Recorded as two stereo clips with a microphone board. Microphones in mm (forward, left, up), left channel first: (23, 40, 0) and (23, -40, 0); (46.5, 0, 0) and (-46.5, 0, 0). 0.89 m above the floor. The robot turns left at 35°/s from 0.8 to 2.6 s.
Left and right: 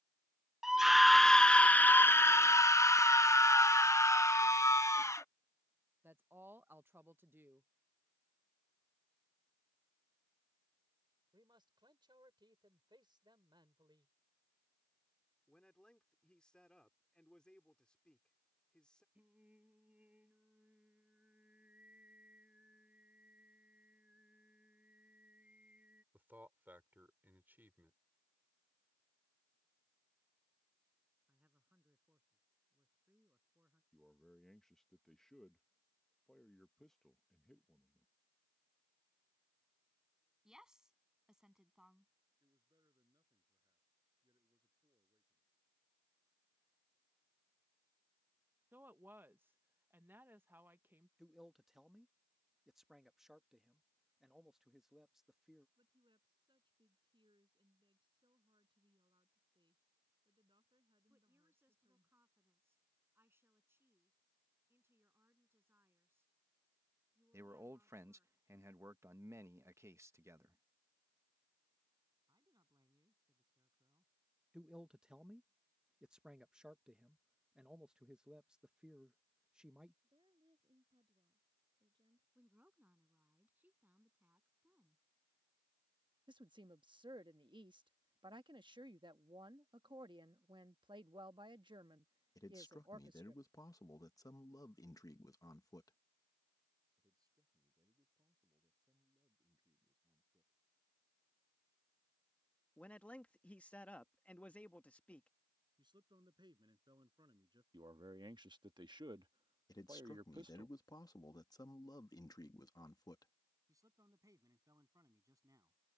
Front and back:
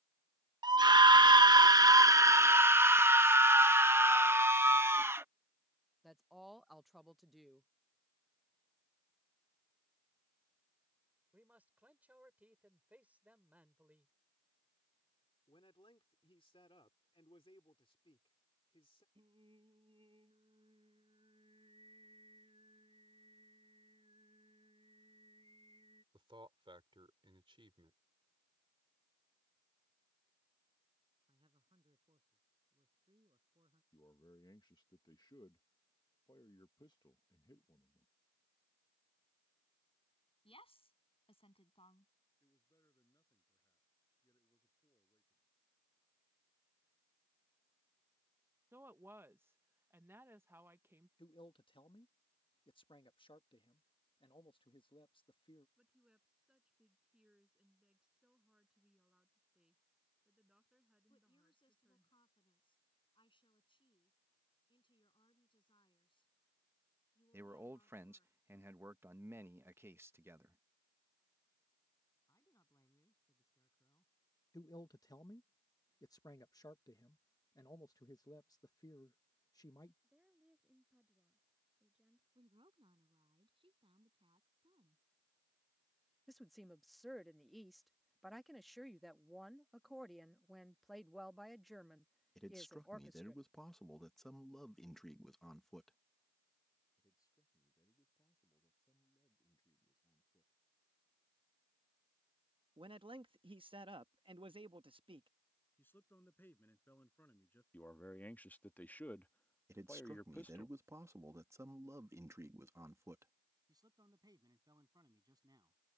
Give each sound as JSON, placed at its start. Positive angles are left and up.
{"t": 0.6, "sound": "a scream", "azimuth_deg": -170}
{"t": 6.0, "sound": "a woman speaking", "azimuth_deg": -90}
{"t": 11.3, "sound": "a man speaking", "azimuth_deg": -105}
{"t": 15.5, "sound": "a man speaking", "azimuth_deg": 10}
{"t": 19.1, "sound": "singing", "azimuth_deg": -165}
{"t": 26.1, "sound": "a man speaking", "azimuth_deg": -155}
{"t": 31.3, "sound": "a man speaking", "azimuth_deg": -160}
{"t": 33.9, "sound": "a man speaking", "azimuth_deg": 5}
{"t": 40.5, "sound": "a woman speaking", "azimuth_deg": -5}
{"t": 42.4, "sound": "a man speaking", "azimuth_deg": -50}
{"t": 48.7, "sound": "a woman speaking", "azimuth_deg": -135}
{"t": 51.2, "sound": "a man speaking", "azimuth_deg": -5}
{"t": 55.8, "sound": "a woman speaking", "azimuth_deg": -100}
{"t": 61.1, "sound": "a woman speaking", "azimuth_deg": -30}
{"t": 67.3, "sound": "a man speaking", "azimuth_deg": -125}
{"t": 72.3, "sound": "a man speaking", "azimuth_deg": -55}
{"t": 74.5, "sound": "a man speaking", "azimuth_deg": -15}
{"t": 80.0, "sound": "a woman speaking", "azimuth_deg": -100}
{"t": 82.3, "sound": "a woman speaking", "azimuth_deg": -160}
{"t": 86.3, "sound": "a woman speaking", "azimuth_deg": -90}
{"t": 92.3, "sound": "a man speaking", "azimuth_deg": 85}
{"t": 97.0, "sound": "a man speaking", "azimuth_deg": -50}
{"t": 102.8, "sound": "a man speaking", "azimuth_deg": 160}
{"t": 105.8, "sound": "a man speaking", "azimuth_deg": -70}
{"t": 107.7, "sound": "a man speaking", "azimuth_deg": -70}
{"t": 109.7, "sound": "a man speaking", "azimuth_deg": 120}
{"t": 113.7, "sound": "a man speaking", "azimuth_deg": -135}